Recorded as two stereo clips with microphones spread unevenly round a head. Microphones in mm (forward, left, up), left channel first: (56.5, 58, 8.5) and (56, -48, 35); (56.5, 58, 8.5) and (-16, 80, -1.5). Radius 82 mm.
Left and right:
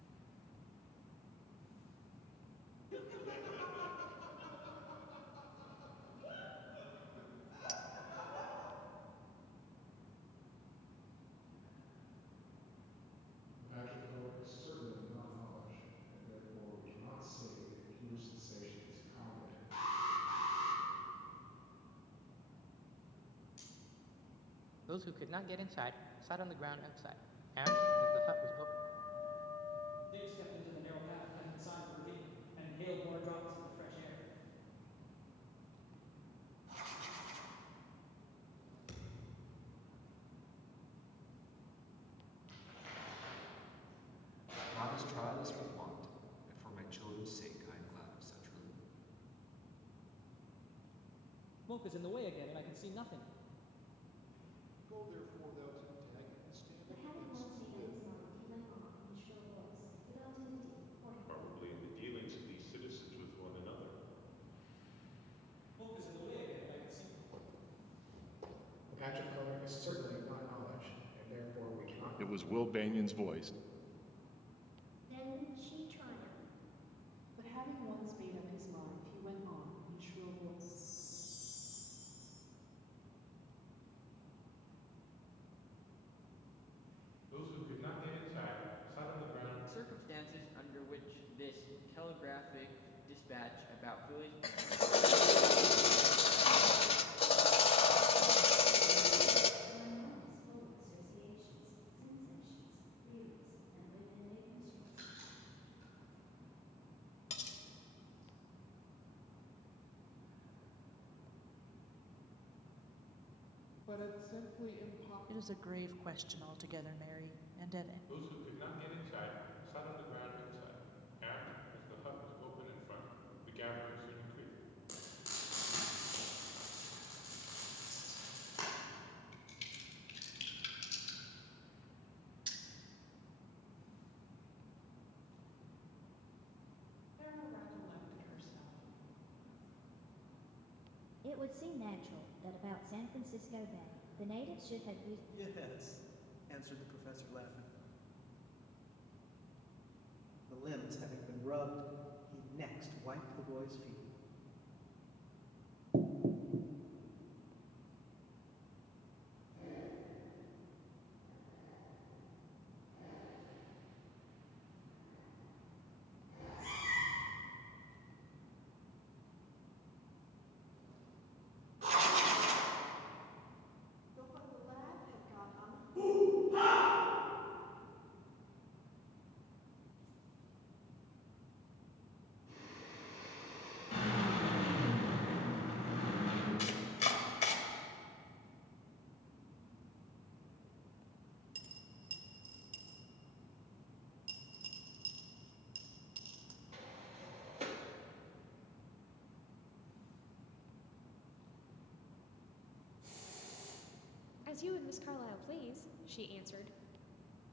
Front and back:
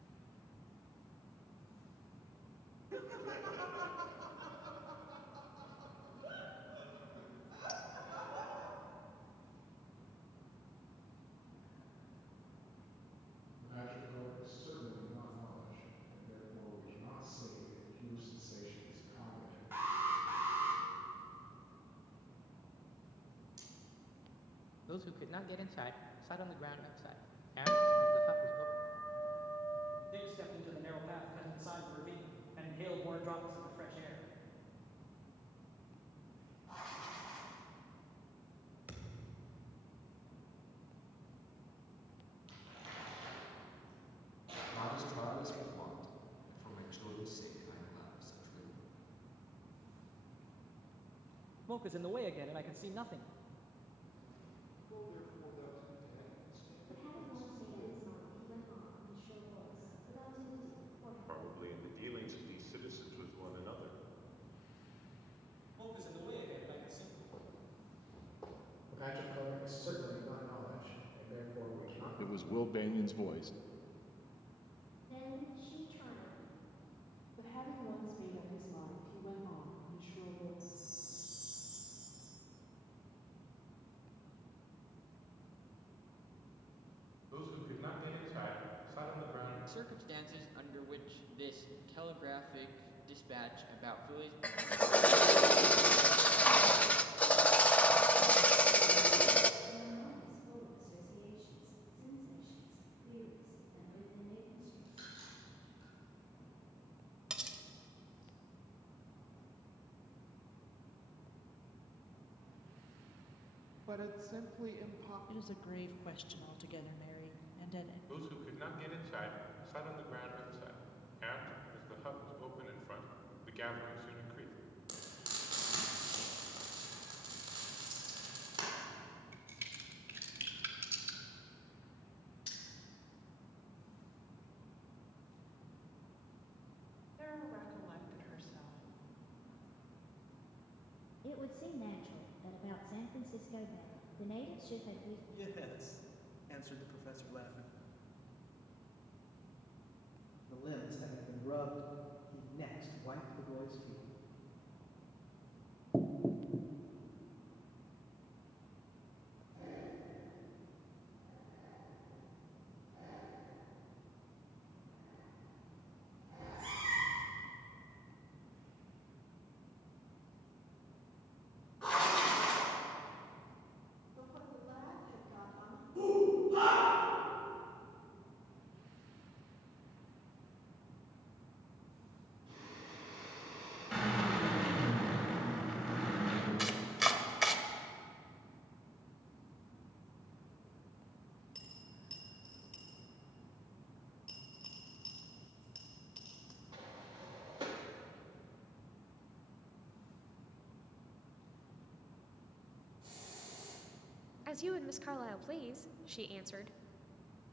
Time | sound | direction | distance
2.9 | laughter | 110° left | 1.4 m
7.7 | a clink | 50° right | 0.8 m
13.6 | a man speaking | 140° right | 6.5 m
19.7 | an alarm | 105° left | 3.5 m
23.6 | cutlery clinking | 130° left | 4 m
24.9 | a man speaking | 35° right | 0.6 m
27.7 | a guitar | 60° left | 1.3 m
30.1 | a man speaking | 95° left | 2 m
36.7 | writing | 100° right | 2.5 m
38.9 | a thud | 95° left | 2.5 m
42.5 | crumpling | 175° left | 5.5 m
44.7 | a man speaking | 5° left | 3 m
51.7 | a man speaking | 105° left | 0.6 m
54.9 | a man speaking | 60° right | 2.5 m
56.9 | a woman speaking | 135° right | 2.5 m
61.3 | a man speaking | 115° left | 2.5 m
65.8 | a man speaking | 145° left | 4.5 m
67.1 | footsteps | 80° right | 2.5 m
68.9 | a man speaking | 130° right | 4 m
72.2 | a man speaking | 5° left | 0.8 m
75.0 | a woman speaking | 75° right | 2.5 m
77.4 | a woman speaking | 75° right | 1.9 m
80.6 | a chime | 85° left | 3.5 m
87.3 | a man speaking | 135° left | 4.5 m
89.7 | a man speaking | 155° left | 1.1 m
94.4 | a drill | 55° left | 0.7 m
99.6 | a woman speaking | 155° left | 7.5 m
104.8 | a crack | 160° right | 5 m
107.3 | cutlery clinking | 85° left | 1.6 m
113.9 | a woman speaking | 135° left | 0.9 m
115.3 | a woman speaking | 30° right | 0.7 m
118.1 | a man speaking | 75° left | 3.5 m
124.9 | frying | 155° left | 3.5 m
129.3 | a crack | 105° left | 1.9 m
132.5 | keys jangling | 45° right | 1.7 m
137.2 | a woman speaking | 85° left | 4 m
141.2 | a woman speaking | 45° right | 0.8 m
145.3 | a man speaking | 35° left | 2.0 m
150.5 | a man speaking | 30° right | 1.7 m
155.9 | knocking | 105° right | 0.5 m
159.6 | breathing | 125° left | 4 m
166.4 | a cat meowing | 155° left | 7 m
171.8 | writing | 100° right | 3 m
174.2 | a woman speaking | 160° right | 3.5 m
175.9 | a shout | 175° right | 6.5 m
182.5 | breathing | 165° left | 7.5 m
183.9 | a drill | 80° left | 5 m
186.6 | chopping | 75° left | 1.6 m
191.6 | a dropped coin | 90° right | 1.0 m
196.7 | a sliding door | 140° right | 1.2 m
203.0 | a hiss | 155° right | 4 m
204.5 | a woman speaking | 85° left | 0.8 m